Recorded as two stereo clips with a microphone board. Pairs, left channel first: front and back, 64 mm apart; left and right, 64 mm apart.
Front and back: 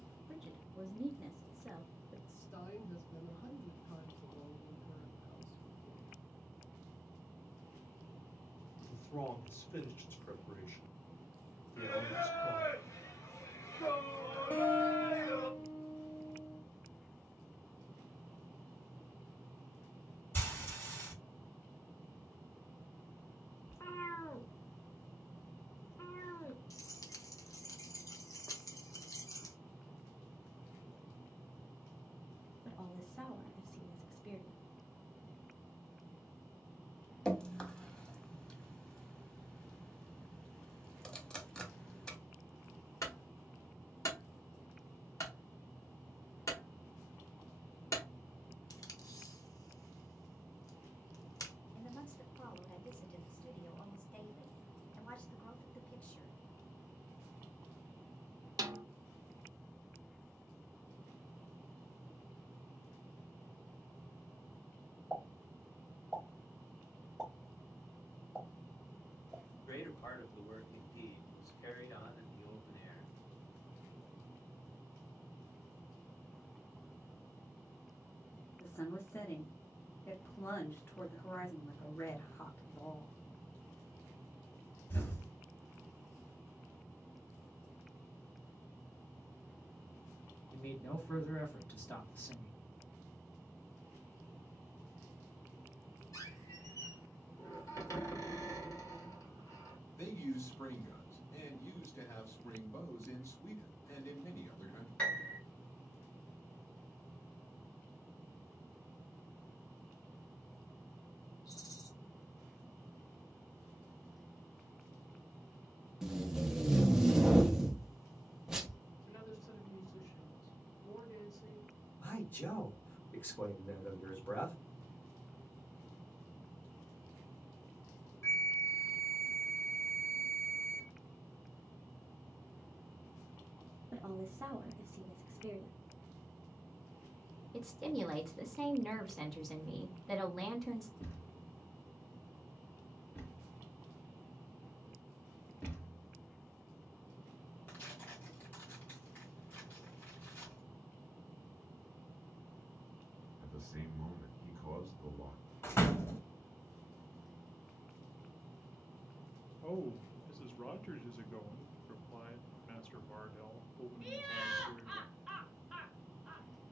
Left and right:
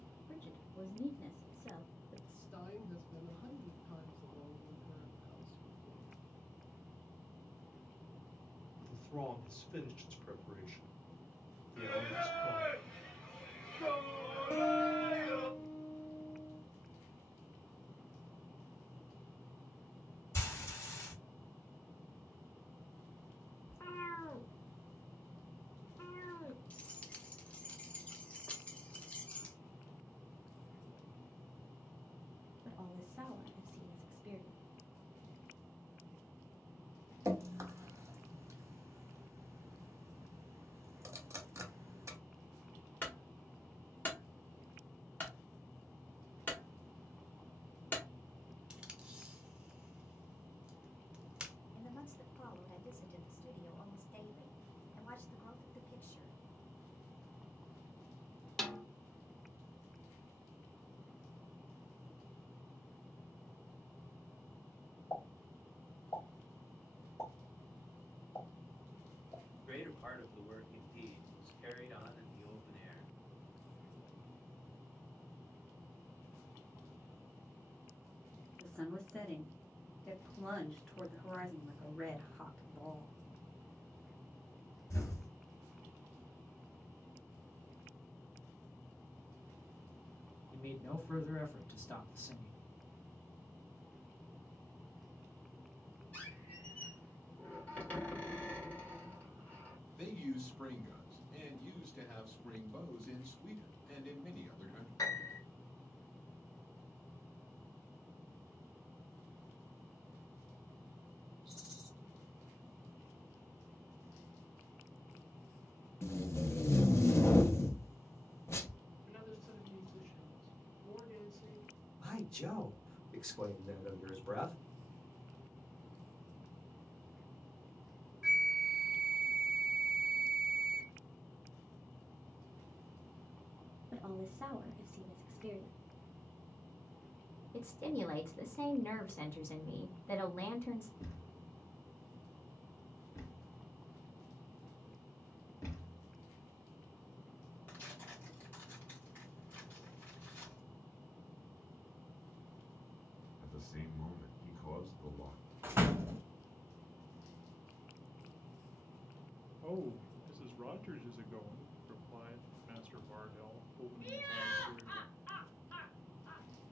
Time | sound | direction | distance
0.3 | a woman speaking | 100° left | 0.8 m
2.3 | a woman speaking | 30° left | 1.5 m
8.8 | a man speaking | 25° left | 1.1 m
11.8 | singing | 15° left | 0.8 m
14.5 | a guitar | 55° left | 0.7 m
20.3 | frying | 55° left | 2 m
23.7 | a cat meowing | 45° left | 0.6 m
26.7 | keys jangling | 25° left | 0.6 m
32.6 | a woman speaking | 105° right | 0.6 m
37.2 | dripping | 75° right | 0.7 m
43.0 | a clunk | 30° left | 1.3 m
48.7 | tape being pulled | 15° right | 0.7 m
51.8 | a woman speaking | 55° left | 0.9 m
58.6 | a snare drum | 175° left | 0.6 m
65.1 | a pop | 100° left | 1.6 m
69.6 | a man speaking | 15° left | 1.6 m
78.6 | a woman speaking | 15° left | 0.8 m
84.9 | an explosion | 55° left | 2.0 m
90.5 | a man speaking | 50° left | 1.6 m
96.1 | a squeak | 25° left | 1.6 m
99.9 | a man speaking | 15° left | 1.7 m
105.0 | a piano | 70° left | 1.5 m
111.5 | a rattle | straight ahead | 1.2 m
116.0 | tape being pulled | 105° left | 0.6 m
119.1 | a woman speaking | 5° left | 1.9 m
122.0 | a man speaking | 20° left | 1.1 m
128.2 | a flute | 10° right | 0.6 m
133.9 | a woman speaking | 145° right | 0.6 m
137.5 | a woman speaking | 90° left | 0.9 m
141.0 | a thud | 55° left | 1.5 m
147.7 | tearing paper | 45° left | 1.5 m
153.4 | a man speaking | 140° left | 0.9 m
155.6 | a door slam | 45° right | 0.7 m
159.6 | a man speaking | 55° right | 0.5 m
164.0 | laughter | 105° left | 1.0 m